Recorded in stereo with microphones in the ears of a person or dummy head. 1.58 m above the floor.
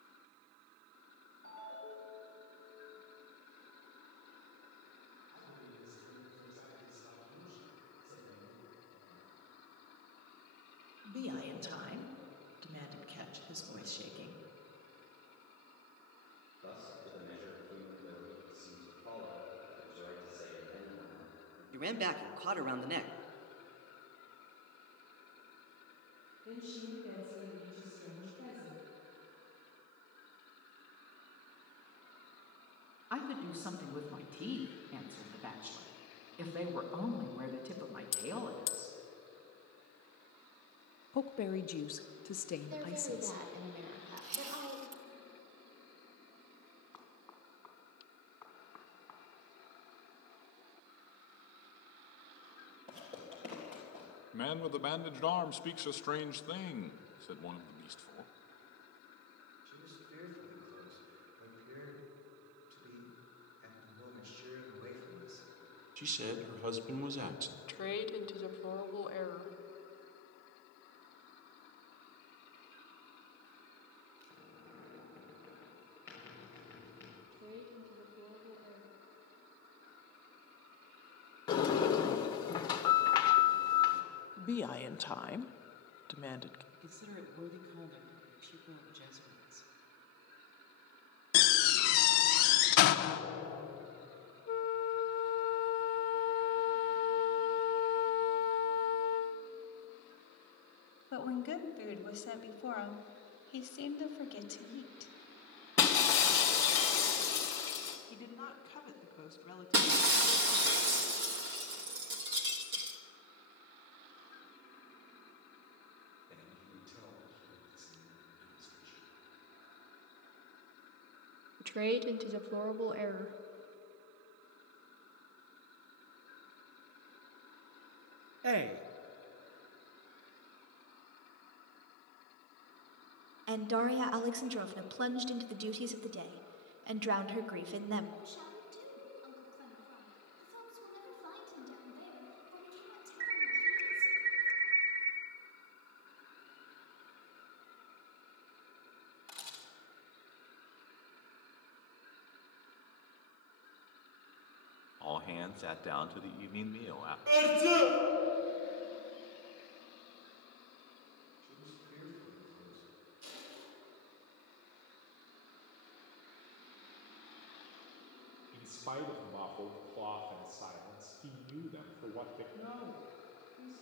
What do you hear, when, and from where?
1.4 s a ringtone: 55° right (ahead or behind), 5 m
5.3 s a man speaking: 85° right, 4.5 m
11.0 s a woman speaking: 45° right (ahead or behind), 2.0 m
16.6 s a man speaking: 50° right (ahead or behind), 3.5 m
21.7 s a man speaking: 50° right (ahead or behind), 0.8 m
26.4 s a woman speaking: 35° right (ahead or behind), 4 m
33.1 s a woman speaking: 5° right (ahead or behind), 1.1 m
38.1 s a bell: 30° left (ahead or behind), 0.7 m
41.1 s a woman speaking: 50° left (ahead or behind), 0.6 m
42.6 s a woman speaking: 50° right (ahead or behind), 1.3 m
44.2 s a camera shutter: 45° right (ahead or behind), 1.1 m
46.9 s knocking: 10° left (ahead or behind), 2.5 m
52.9 s footsteps: 25° right (ahead or behind), 2.5 m; by 54.0 s 35° right (ahead or behind), 3 m
54.3 s a man speaking: 45° left (ahead or behind), 0.5 m
59.6 s a man speaking: 85° right, 5 m
66.0 s a man speaking: 45° right (ahead or behind), 1.1 m
67.6 s a woman speaking: 55° left (ahead or behind), 1.1 m
74.2 s a squeak: 10° right (ahead or behind), 6 m
77.2 s a woman speaking: 75° right (ahead or behind), 1.9 m
81.5 s a sliding door: 25° left (ahead or behind), 1.1 m
84.4 s a woman speaking: 5° left (ahead or behind), 0.6 m
86.7 s a woman speaking: 45° right (ahead or behind), 1.5 m
91.3 s a door slam: 55° left (ahead or behind), 0.7 m
94.5 s a flute: 45° left (ahead or behind), 0.6 m
101.1 s a woman speaking: 60° left (ahead or behind), 1.1 m
105.8 s breaking glass: 15° left (ahead or behind), 1.8 m
108.1 s a woman speaking: 30° left (ahead or behind), 1.6 m
109.7 s breaking glass: 55° right (ahead or behind), 1.2 m
116.3 s a man speaking: 15° right (ahead or behind), 6.5 m
121.6 s a woman speaking: 45° right (ahead or behind), 0.6 m
128.4 s a man speaking: 65° right (ahead or behind), 0.5 m
133.5 s a woman speaking: 70° right (ahead or behind), 0.8 m
138.2 s a woman speaking: 60° right (ahead or behind), 3 m
143.2 s an alarm: 65° right (ahead or behind), 1.1 m
149.3 s a camera shutter: 20° right (ahead or behind), 1.8 m
155.0 s a man speaking: 30° left (ahead or behind), 0.6 m
157.3 s a scream: 55° right (ahead or behind), 3 m
161.4 s a man speaking: 45° right (ahead or behind), 4.5 m
163.2 s crushing: 80° right, 6.5 m
168.5 s a man speaking: 35° right (ahead or behind), 0.9 m
172.5 s a woman speaking: 35° right (ahead or behind), 1.7 m